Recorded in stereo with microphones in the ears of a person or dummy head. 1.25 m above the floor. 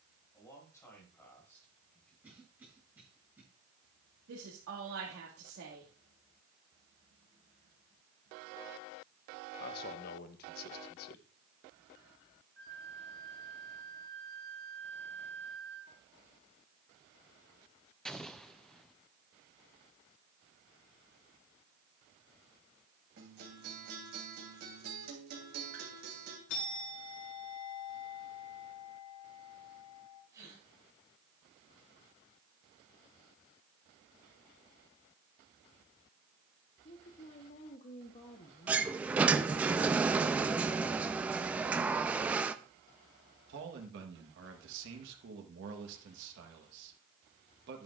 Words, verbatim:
A long time passed. This is all I have to say. I saw no inconsistency. Paul and Bunyan are of the same school of moralists and stylists, but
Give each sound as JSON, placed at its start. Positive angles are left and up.
{"t": 0.3, "sound": "a man speaking", "side_deg": 20, "distance_m": 6.0}
{"t": 2.2, "sound": "a cough", "side_deg": -10, "distance_m": 8.0}
{"t": 4.3, "sound": "a woman speaking", "side_deg": -80, "distance_m": 2.0}
{"t": 9.6, "sound": "a man speaking", "side_deg": 55, "distance_m": 0.9}
{"t": 12.6, "sound": "a flute", "side_deg": 10, "distance_m": 1.0}
{"t": 18.1, "sound": "an explosion", "side_deg": 5, "distance_m": 0.5}
{"t": 23.2, "sound": "a guitar", "side_deg": -60, "distance_m": 3.0}
{"t": 26.5, "sound": "a bell", "side_deg": 80, "distance_m": 4.0}
{"t": 30.3, "sound": "a gasp", "side_deg": -20, "distance_m": 5.5}
{"t": 36.9, "sound": "a woman speaking", "side_deg": 35, "distance_m": 1.1}
{"t": 38.7, "sound": "a sliding door", "side_deg": -10, "distance_m": 0.5}
{"t": 43.5, "sound": "a man speaking", "side_deg": -65, "distance_m": 1.3}